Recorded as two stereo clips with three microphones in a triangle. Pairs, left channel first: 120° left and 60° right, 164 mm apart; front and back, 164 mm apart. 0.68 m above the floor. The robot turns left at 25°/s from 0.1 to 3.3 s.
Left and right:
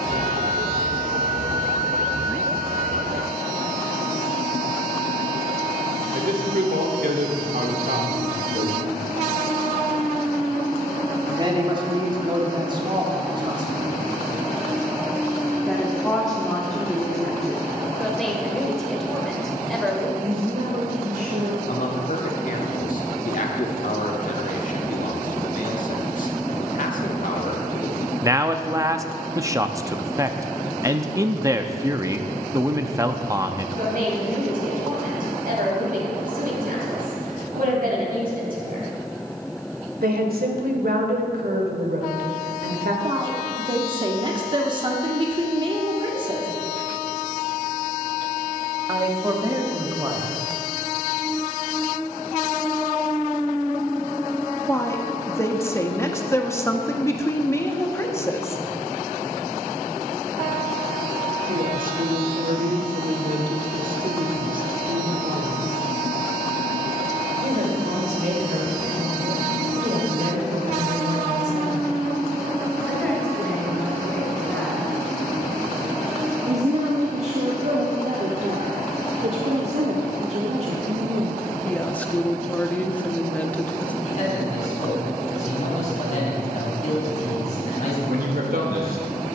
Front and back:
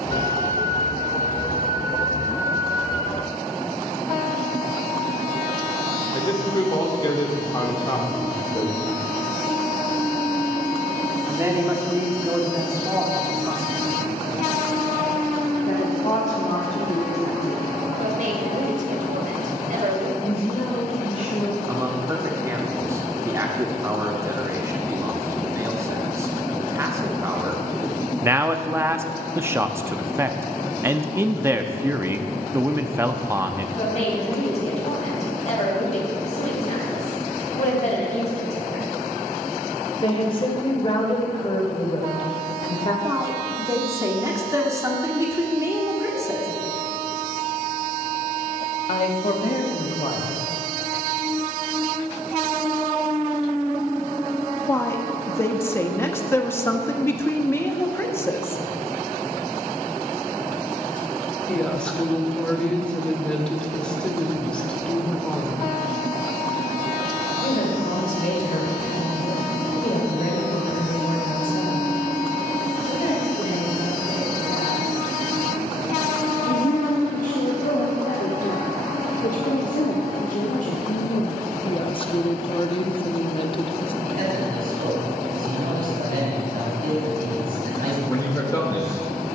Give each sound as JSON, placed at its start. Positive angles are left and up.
{"t": 0.1, "sound": "a flute", "azimuth_deg": 165, "distance_m": 1.8}
{"t": 6.1, "sound": "a man speaking", "azimuth_deg": -60, "distance_m": 1.8}
{"t": 11.3, "sound": "a man speaking", "azimuth_deg": -115, "distance_m": 1.8}
{"t": 15.7, "sound": "a woman speaking", "azimuth_deg": 35, "distance_m": 1.4}
{"t": 18.0, "sound": "a woman speaking", "azimuth_deg": -150, "distance_m": 2.5}
{"t": 20.2, "sound": "a woman speaking", "azimuth_deg": -50, "distance_m": 2.5}
{"t": 21.7, "sound": "a man speaking", "azimuth_deg": 110, "distance_m": 1.8}
{"t": 28.2, "sound": "a man speaking", "azimuth_deg": -120, "distance_m": 0.7}
{"t": 33.8, "sound": "a woman speaking", "azimuth_deg": -40, "distance_m": 4.5}
{"t": 40.0, "sound": "a woman speaking", "azimuth_deg": -55, "distance_m": 2.0}
{"t": 43.0, "sound": "a woman speaking", "azimuth_deg": -115, "distance_m": 1.6}
{"t": 48.9, "sound": "a man speaking", "azimuth_deg": 0, "distance_m": 1.4}
{"t": 54.7, "sound": "a woman speaking", "azimuth_deg": 65, "distance_m": 1.0}
{"t": 61.5, "sound": "a woman speaking", "azimuth_deg": -85, "distance_m": 1.6}
{"t": 67.4, "sound": "a woman speaking", "azimuth_deg": -30, "distance_m": 3.0}
{"t": 72.8, "sound": "a woman speaking", "azimuth_deg": 35, "distance_m": 5.0}
{"t": 76.5, "sound": "a woman speaking", "azimuth_deg": -25, "distance_m": 1.2}
{"t": 81.6, "sound": "a woman speaking", "azimuth_deg": 45, "distance_m": 1.0}
{"t": 84.0, "sound": "a man speaking", "azimuth_deg": 160, "distance_m": 4.0}
{"t": 88.1, "sound": "a man speaking", "azimuth_deg": -65, "distance_m": 2.5}